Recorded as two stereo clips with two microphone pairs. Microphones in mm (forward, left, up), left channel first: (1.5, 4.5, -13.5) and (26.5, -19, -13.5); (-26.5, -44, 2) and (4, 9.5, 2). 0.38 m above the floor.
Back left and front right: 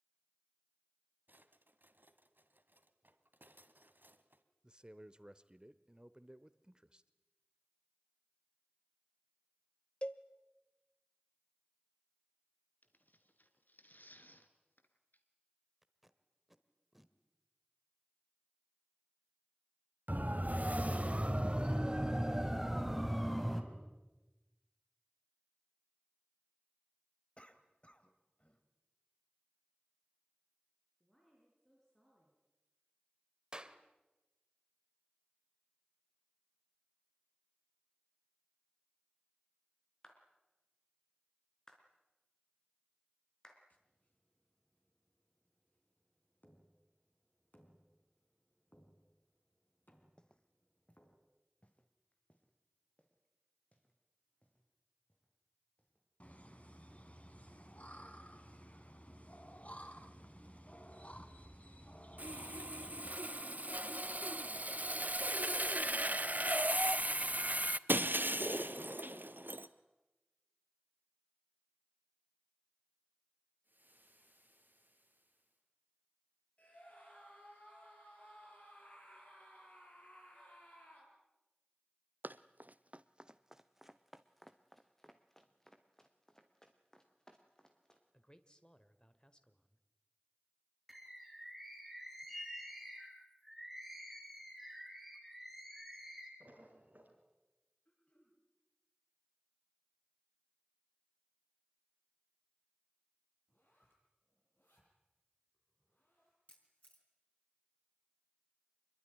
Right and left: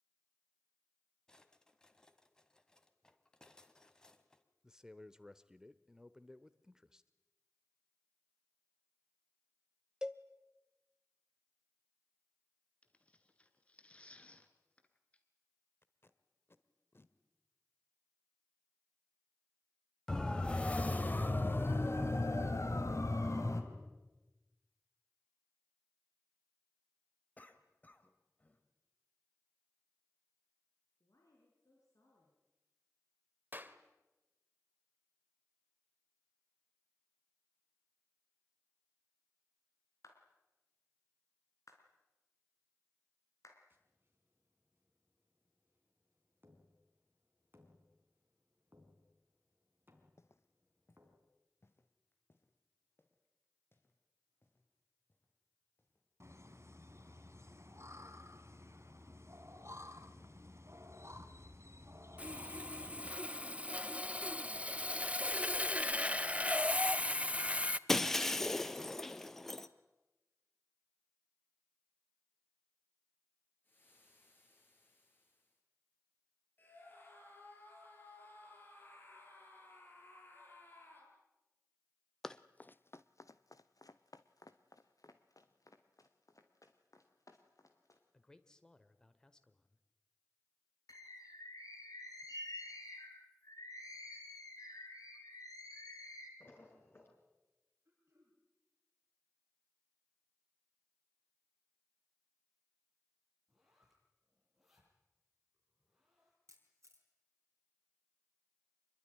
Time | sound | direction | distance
1.3 | a drawer | 45° right | 1.6 m
4.6 | a man speaking | 10° right | 0.9 m
10.0 | a cowbell | 135° left | 1.2 m
12.8 | tearing paper | 170° left | 1.9 m
15.8 | tape being pulled | 120° right | 1.3 m
20.1 | a siren | 45° right | 2.5 m
27.4 | a cough | 175° right | 2 m
31.0 | a woman speaking | 145° right | 5.5 m
33.5 | a clap | 20° left | 1.4 m
40.0 | a clap | 145° right | 4 m
43.7 | tapping | 115° left | 4 m
50.2 | footsteps | 150° right | 0.7 m
56.2 | laughter | 100° left | 3 m
62.2 | sawing | 5° right | 0.7 m
67.9 | breaking glass | 35° right | 1.0 m
73.6 | frying | 65° right | 4.5 m
76.6 | a scream | 175° right | 10 m
82.2 | running footsteps | 40° right | 0.9 m
88.1 | a man speaking | 175° left | 1.5 m
90.9 | a bird | 130° right | 4.5 m
96.4 | a splash | 70° right | 6 m
97.8 | throat clearing | 110° left | 9 m
103.5 | a zipper | 150° left | 9 m
106.5 | a camera shutter | 95° left | 5 m